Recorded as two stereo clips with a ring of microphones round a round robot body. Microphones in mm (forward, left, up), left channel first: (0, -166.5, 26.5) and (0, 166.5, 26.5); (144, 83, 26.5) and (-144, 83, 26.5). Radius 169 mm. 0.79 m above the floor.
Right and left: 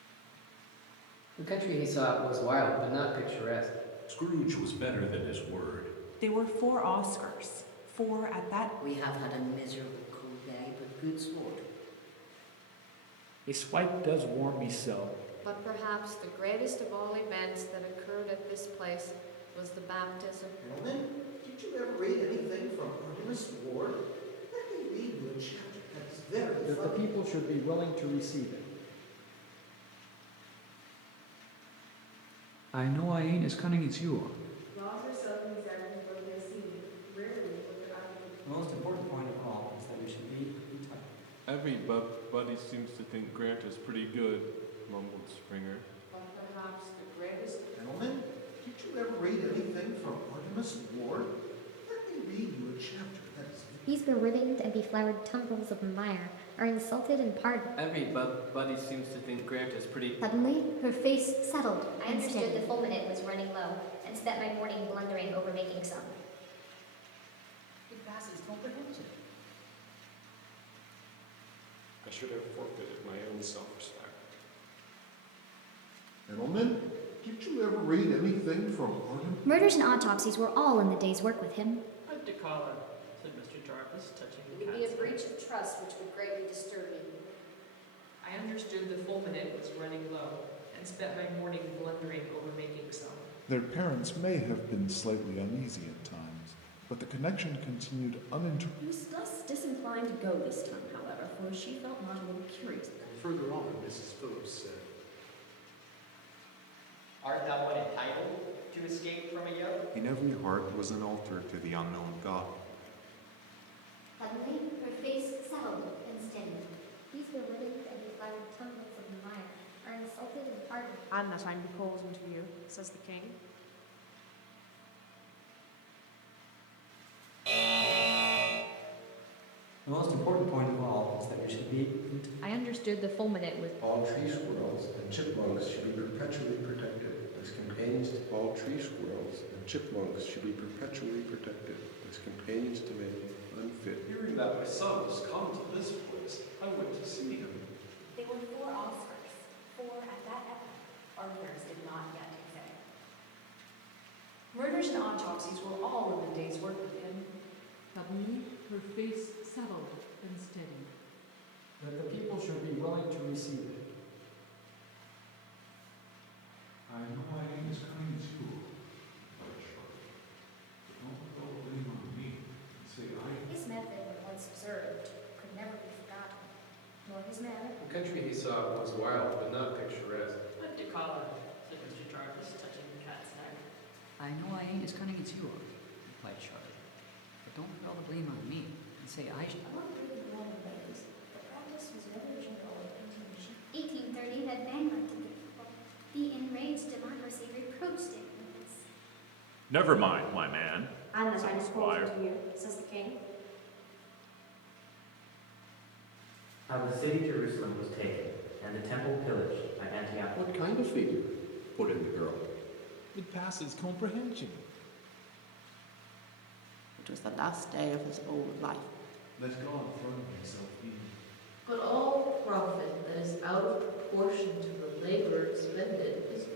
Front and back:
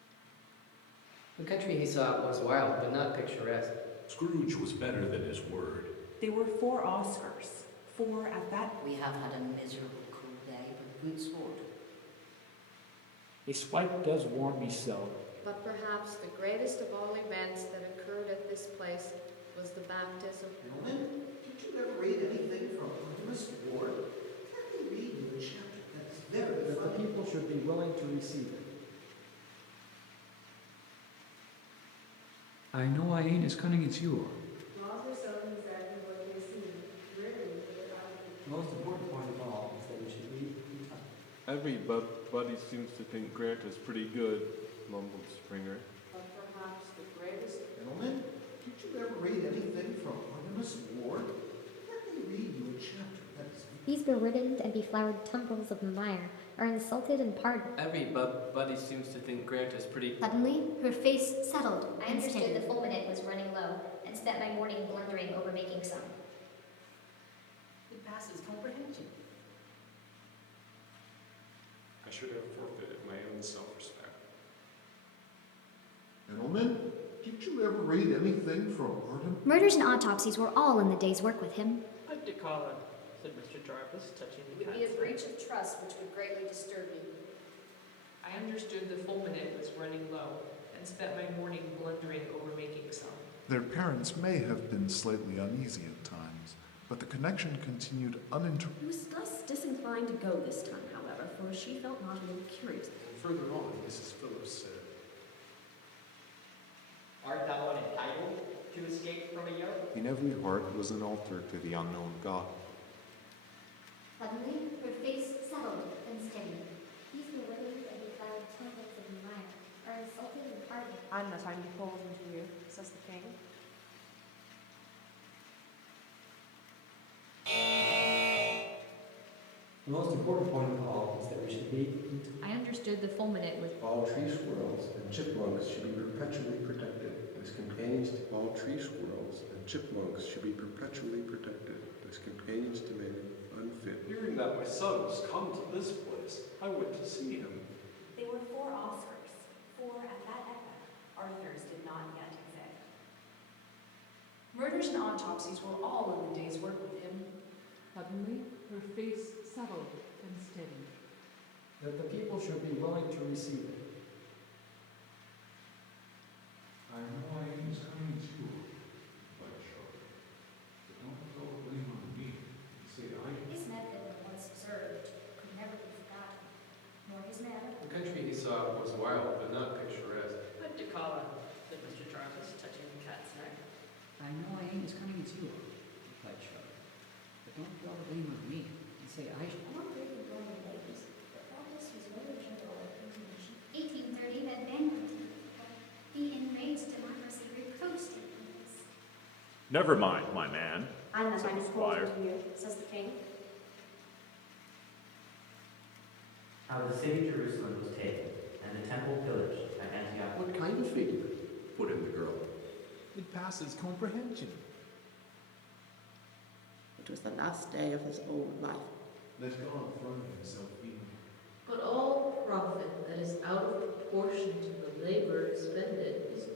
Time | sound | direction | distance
1.4 | a man speaking | 10° right | 1.4 m
4.1 | a man speaking | 40° right | 1.4 m
6.2 | a woman speaking | 60° right | 1.0 m
8.8 | a man speaking | 150° right | 1.3 m
13.5 | a man speaking | 135° left | 0.8 m
15.4 | a woman speaking | 135° left | 1.2 m
20.6 | a man speaking | 170° right | 3 m
26.7 | a man speaking | 145° right | 0.7 m
32.7 | a man speaking | 5° right | 0.6 m
34.7 | a woman speaking | 140° right | 1.9 m
38.5 | a man speaking | 100° right | 1.8 m
41.5 | a man speaking | 80° left | 0.6 m
46.1 | a woman speaking | 95° right | 2.5 m
47.8 | a man speaking | 75° right | 3 m
53.9 | a woman speaking | 65° left | 0.5 m
57.8 | a man speaking | 5° right | 1.2 m
60.2 | a woman speaking | 10° right | 1.2 m
62.0 | a woman speaking | straight ahead | 3.5 m
67.9 | a man speaking | 10° left | 4 m
72.0 | a man speaking | 160° left | 1.4 m
76.3 | a man speaking | straight ahead | 1.3 m
79.5 | a woman speaking | 40° left | 0.6 m
82.1 | a woman speaking | 75° left | 1.1 m
84.5 | a woman speaking | 15° right | 2.5 m
88.2 | a woman speaking | 30° left | 2.5 m
93.5 | a man speaking | 20° right | 0.6 m
98.8 | a woman speaking | 20° left | 1.5 m
103.0 | a man speaking | 5° left | 1.9 m
107.2 | a man speaking | 70° right | 2 m
109.9 | a man speaking | 70° left | 0.7 m
114.2 | a woman speaking | 50° right | 2.5 m
117.1 | a woman speaking | straight ahead | 1.7 m
121.1 | a woman speaking | 80° right | 0.6 m
127.5 | a buzzer | 160° left | 1.5 m
129.9 | a man speaking | 110° right | 1.6 m
132.4 | a woman speaking | 175° right | 0.5 m
133.8 | a man speaking | 85° right | 3 m
138.3 | a man speaking | 150° left | 1.1 m
144.1 | a man speaking | 50° right | 4 m
148.2 | a woman speaking | straight ahead | 3 m
154.5 | a woman speaking | 5° left | 3 m
157.9 | a woman speaking | 90° right | 0.7 m
161.8 | a man speaking | 40° right | 3.5 m
166.9 | a man speaking | 135° right | 2 m
173.5 | a woman speaking | straight behind | 3 m
177.8 | a man speaking | 155° right | 2.5 m
180.6 | a woman speaking | 55° right | 2.5 m
184.2 | a man speaking | 115° right | 0.9 m
189.6 | a woman speaking | 110° right | 2.5 m
193.7 | a woman speaking | 175° right | 2 m
199.7 | a man speaking | 80° left | 0.5 m
201.1 | a woman speaking | 25° left | 3 m
206.7 | a man speaking | 165° right | 2.5 m
210.4 | a man speaking | 155° right | 1.3 m
213.2 | a man speaking | 55° right | 0.5 m
217.0 | a woman speaking | 130° left | 0.8 m
219.4 | a man speaking | 55° right | 1.7 m
221.7 | a woman speaking | 130° right | 3 m